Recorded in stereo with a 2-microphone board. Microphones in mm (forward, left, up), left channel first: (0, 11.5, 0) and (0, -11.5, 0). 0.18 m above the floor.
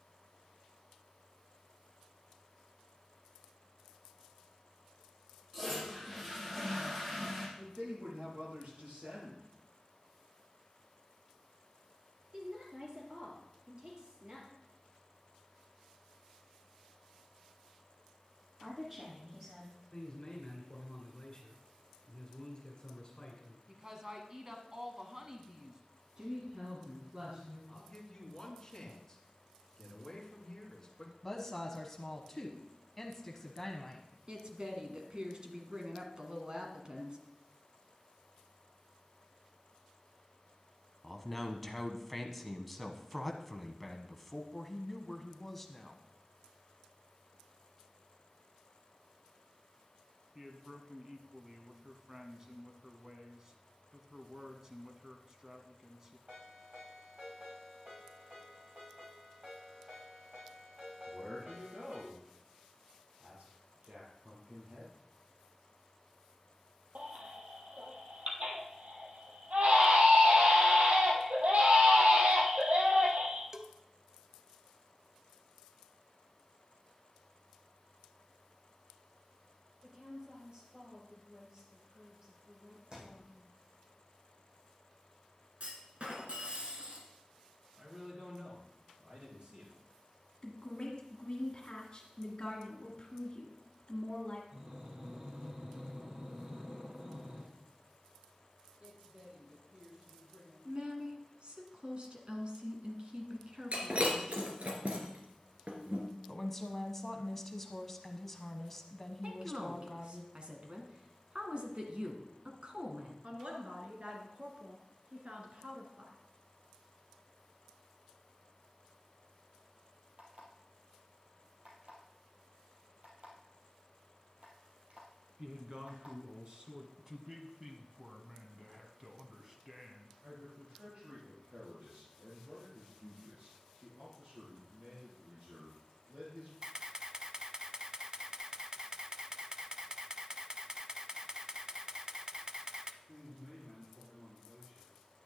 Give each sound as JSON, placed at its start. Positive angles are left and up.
{"t": 5.5, "sound": "a toilet flushing", "side_deg": -20, "distance_m": 5.0}
{"t": 7.6, "sound": "a man speaking", "side_deg": -65, "distance_m": 4.5}
{"t": 12.3, "sound": "a woman speaking", "side_deg": -40, "distance_m": 4.0}
{"t": 18.6, "sound": "a woman speaking", "side_deg": -30, "distance_m": 6.5}
{"t": 19.9, "sound": "a man speaking", "side_deg": 25, "distance_m": 2.0}
{"t": 23.7, "sound": "a woman speaking", "side_deg": -25, "distance_m": 1.2}
{"t": 26.2, "sound": "a woman speaking", "side_deg": -35, "distance_m": 2.0}
{"t": 27.7, "sound": "a man speaking", "side_deg": 20, "distance_m": 2.5}
{"t": 31.2, "sound": "a woman speaking", "side_deg": 15, "distance_m": 1.0}
{"t": 34.3, "sound": "a woman speaking", "side_deg": -35, "distance_m": 1.5}
{"t": 41.0, "sound": "a man speaking", "side_deg": 0, "distance_m": 1.1}
{"t": 44.5, "sound": "a woman speaking", "side_deg": 5, "distance_m": 1.0}
{"t": 50.4, "sound": "a man speaking", "side_deg": -25, "distance_m": 1.4}
{"t": 56.3, "sound": "a ringtone", "side_deg": -50, "distance_m": 6.0}
{"t": 61.1, "sound": "a man speaking", "side_deg": -75, "distance_m": 3.0}
{"t": 67.0, "sound": "a baby crying", "side_deg": -70, "distance_m": 2.0}
{"t": 73.5, "sound": "a bell", "side_deg": -20, "distance_m": 0.8}
{"t": 79.8, "sound": "a woman speaking", "side_deg": -35, "distance_m": 4.5}
{"t": 82.9, "sound": "a thud", "side_deg": -40, "distance_m": 4.5}
{"t": 85.6, "sound": "a clunk", "side_deg": -55, "distance_m": 2.5}
{"t": 87.8, "sound": "a man speaking", "side_deg": -40, "distance_m": 3.5}
{"t": 90.4, "sound": "a woman speaking", "side_deg": 20, "distance_m": 1.8}
{"t": 94.5, "sound": "breathing", "side_deg": -40, "distance_m": 1.7}
{"t": 98.8, "sound": "a woman speaking", "side_deg": -50, "distance_m": 5.5}
{"t": 100.7, "sound": "a woman speaking", "side_deg": -45, "distance_m": 1.8}
{"t": 103.7, "sound": "breaking glass", "side_deg": -65, "distance_m": 1.9}
{"t": 106.3, "sound": "a woman speaking", "side_deg": 10, "distance_m": 1.0}
{"t": 109.2, "sound": "a woman speaking", "side_deg": -50, "distance_m": 1.7}
{"t": 113.2, "sound": "a woman speaking", "side_deg": -50, "distance_m": 2.0}
{"t": 120.2, "sound": "an alarm clock", "side_deg": -60, "distance_m": 3.0}
{"t": 125.4, "sound": "a man speaking", "side_deg": -40, "distance_m": 2.0}
{"t": 127.0, "sound": "a man speaking", "side_deg": -20, "distance_m": 1.2}
{"t": 130.2, "sound": "a man speaking", "side_deg": -60, "distance_m": 4.0}
{"t": 136.6, "sound": "a camera shutter", "side_deg": -30, "distance_m": 0.5}
{"t": 143.1, "sound": "a man speaking", "side_deg": -15, "distance_m": 4.5}